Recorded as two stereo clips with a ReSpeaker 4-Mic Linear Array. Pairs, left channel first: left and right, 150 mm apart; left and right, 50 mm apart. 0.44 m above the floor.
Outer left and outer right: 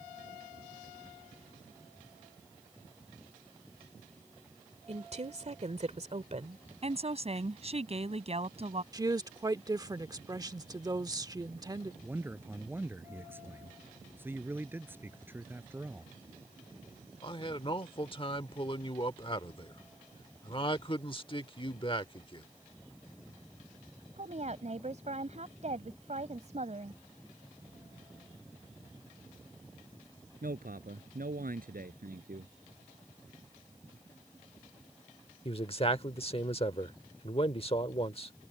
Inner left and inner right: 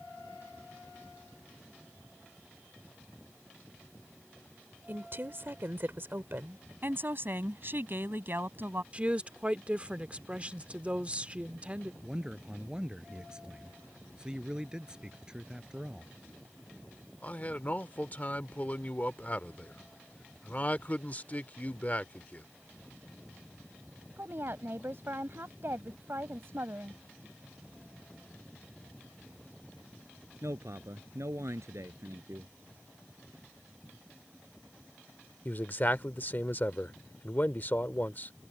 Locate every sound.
4.9 s a woman speaking: 50° right (ahead or behind)
6.8 s a woman speaking: 45° right (ahead or behind)
8.9 s a woman speaking: 25° right (ahead or behind)
12.0 s a man speaking: 15° right (ahead or behind)
17.2 s a man speaking: 35° left (ahead or behind)
24.2 s a woman speaking: 50° right (ahead or behind)
30.4 s a man speaking: 75° right (ahead or behind)
35.5 s a man speaking: 40° left (ahead or behind)